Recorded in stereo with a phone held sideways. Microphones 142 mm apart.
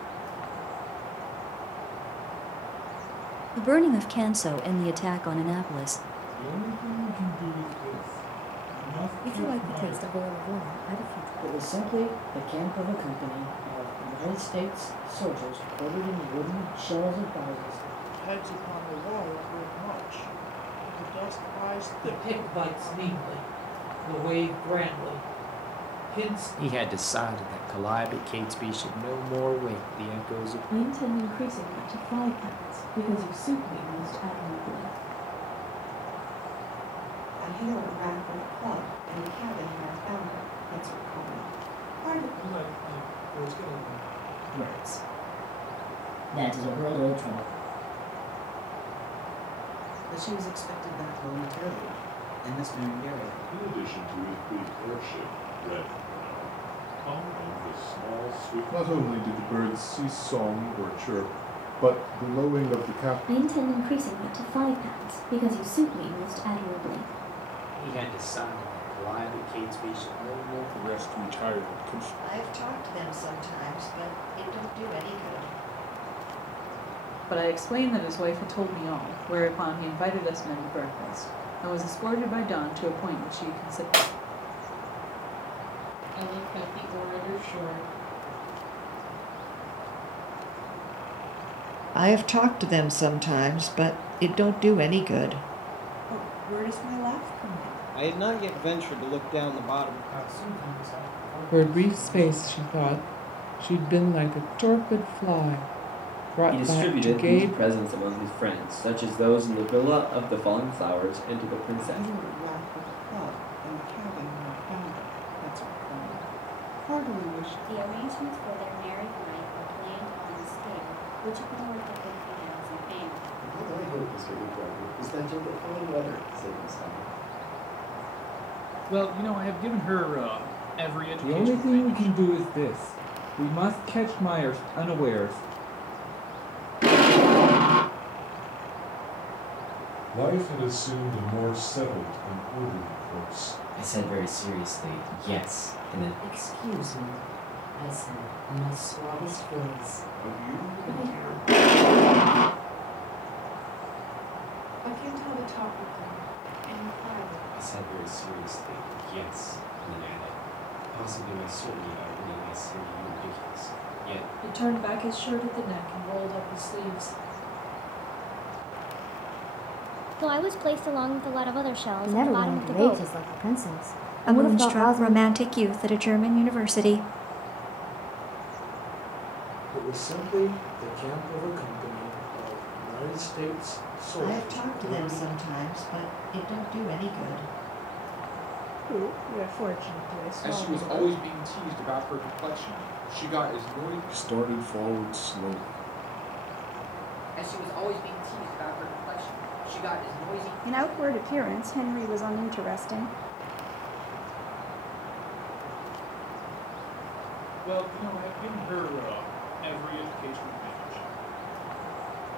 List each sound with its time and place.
3.6 s a woman speaking: centre (ahead or behind), 0.5 m
6.3 s a man speaking: 75° right (ahead or behind), 4 m
9.2 s a woman speaking: 15° right (ahead or behind), 0.9 m
11.4 s a man speaking: 50° right (ahead or behind), 1.4 m
18.1 s a woman speaking: 55° left (ahead or behind), 1.2 m
22.0 s a man speaking: 60° right (ahead or behind), 4 m
26.6 s a man speaking: centre (ahead or behind), 0.9 m
30.7 s a woman speaking: 20° left (ahead or behind), 1.5 m
37.4 s a woman speaking: 55° right (ahead or behind), 5 m
42.4 s a man speaking: 70° left (ahead or behind), 3 m
44.5 s a man speaking: 45° right (ahead or behind), 5 m
50.1 s a man speaking: 25° left (ahead or behind), 2.5 m
53.5 s a man speaking: 75° right (ahead or behind), 2.0 m
58.7 s a man speaking: 25° right (ahead or behind), 1.4 m
63.3 s a woman speaking: 65° right (ahead or behind), 2 m
67.8 s a man speaking: 5° left (ahead or behind), 3 m
70.8 s a man speaking: 55° right (ahead or behind), 1.2 m
72.2 s a woman speaking: 75° right (ahead or behind), 4.5 m
77.3 s a woman speaking: 20° left (ahead or behind), 1.4 m
83.9 s breaking glass: 85° right, 2.5 m
86.2 s a woman speaking: 60° right (ahead or behind), 5 m
92.0 s a woman speaking: 60° right (ahead or behind), 0.6 m
96.1 s a woman speaking: 80° right, 1.6 m
98.0 s a man speaking: 50° left (ahead or behind), 1.0 m
100.1 s a man speaking: 20° right (ahead or behind), 3.5 m
101.5 s a woman speaking: 70° left (ahead or behind), 0.8 m
106.5 s a man speaking: 70° right (ahead or behind), 2 m
111.8 s a woman speaking: 45° right (ahead or behind), 1.4 m
117.7 s a woman speaking: 55° right (ahead or behind), 1.8 m
123.4 s a man speaking: 20° right (ahead or behind), 3 m
128.9 s a man speaking: 5° left (ahead or behind), 0.9 m
131.2 s a man speaking: 20° left (ahead or behind), 0.9 m
136.8 s an explosion: 75° right (ahead or behind), 2 m
140.1 s a man speaking: 60° left (ahead or behind), 2 m
143.8 s a man speaking: 40° left (ahead or behind), 3 m
146.2 s a woman speaking: 15° right (ahead or behind), 3.5 m
150.1 s a man speaking: 70° right (ahead or behind), 4.5 m
151.5 s an explosion: 60° left (ahead or behind), 1.2 m
154.8 s a woman speaking: 85° right, 4 m
157.5 s a man speaking: 65° right (ahead or behind), 4.5 m
164.4 s a woman speaking: 35° left (ahead or behind), 2.5 m
170.2 s a woman speaking: 35° right (ahead or behind), 0.5 m
172.1 s a woman speaking: 15° left (ahead or behind), 0.8 m
174.3 s a woman speaking: 5° right (ahead or behind), 0.7 m
179.7 s a man speaking: 20° left (ahead or behind), 3 m
184.2 s a woman speaking: 55° left (ahead or behind), 4 m
188.9 s a woman speaking: 20° right (ahead or behind), 0.9 m
190.4 s a man speaking: 30° right (ahead or behind), 2 m
194.1 s a man speaking: 50° right (ahead or behind), 1.2 m
197.4 s a man speaking: 15° left (ahead or behind), 3 m
200.7 s a woman speaking: 25° right (ahead or behind), 0.8 m
207.6 s a man speaking: 70° left (ahead or behind), 2 m